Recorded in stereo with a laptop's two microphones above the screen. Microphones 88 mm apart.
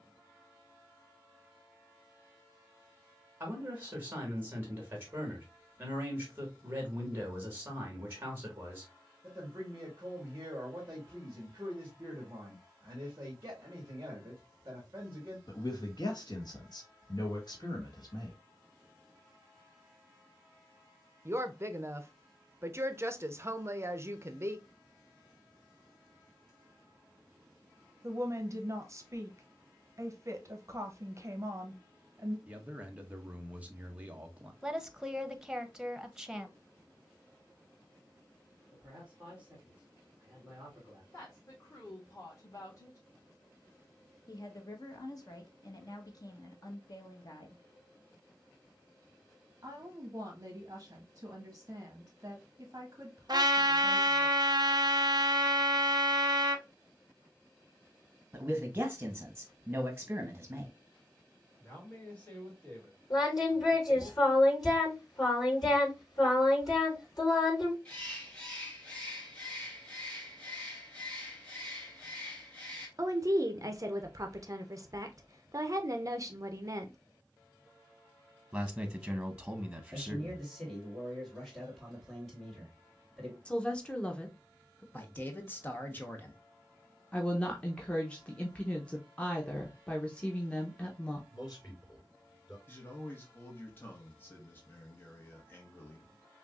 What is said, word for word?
I wonder if Sir Simon sent him to fetch Bernard, then arranged the red window as a sign which house it was. Let them bring me a comb here, or what they please, and curry this beard of mine, and if they get anything out of it that offends against... But with the guest incense, no experiment is made. You're big enough, but you're just as homely as you can be. The woman did not speak. A fit of coughing came on, and the other end of the room was nearly all blank. Let us clear the character of Champ. Perhaps five seconds. I had my opera glass. That's the cruel part about it. He had the river on his right, and it now became an unfailing guide. I only want Lady Ushant to understand that if I could But with the guest incense, no experiment is made. Now may I say with David. London Bridge is falling down, falling down, falling down. The London... Oh, indeed, I said with a proper tone of respect, though I hadn't a notion what he meant. Last night the general told me that for certain. As she neared the city, the warriors rushed out upon the plain to meet her. But it... Sylvester Lovett. By David Starr Jordan. I will not encourage the impudence of either by receiving them at law. Most people don't. You should always hold your tongue, said Miss Berengaria angrily.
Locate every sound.
3.4 s a man speaking: 25° right (ahead or behind), 1.5 m
9.2 s a man speaking: 30° right (ahead or behind), 1.5 m
15.5 s a man speaking: 60° left (ahead or behind), 1.4 m
21.2 s a woman speaking: 30° right (ahead or behind), 0.5 m
28.0 s a woman speaking: 35° right (ahead or behind), 0.8 m
32.5 s a man speaking: 20° right (ahead or behind), 0.6 m
34.6 s a woman speaking: 5° right (ahead or behind), 0.8 m
38.7 s a man speaking: 15° right (ahead or behind), 2.0 m
41.1 s a woman speaking: 40° left (ahead or behind), 1.3 m
44.3 s a woman speaking: 50° left (ahead or behind), 1.1 m
49.6 s a woman speaking: 45° right (ahead or behind), 1.3 m
53.3 s a trumpet: 55° right (ahead or behind), 0.5 m
58.3 s a man speaking: 25° right (ahead or behind), 0.9 m
61.6 s a man speaking: 20° left (ahead or behind), 1.4 m
63.1 s singing: 50° left (ahead or behind), 2.5 m
67.8 s a bird: 15° left (ahead or behind), 1.1 m
73.0 s a woman speaking: 40° right (ahead or behind), 0.5 m
78.5 s a man speaking: 5° right (ahead or behind), 0.8 m
79.9 s a man speaking: centre (ahead or behind), 1.9 m
83.5 s a woman speaking: 15° left (ahead or behind), 0.8 m
84.9 s a man speaking: 25° left (ahead or behind), 0.7 m
87.1 s a woman speaking: 15° left (ahead or behind), 0.8 m
91.3 s a man speaking: 55° left (ahead or behind), 3 m
92.7 s a man speaking: 25° left (ahead or behind), 1.0 m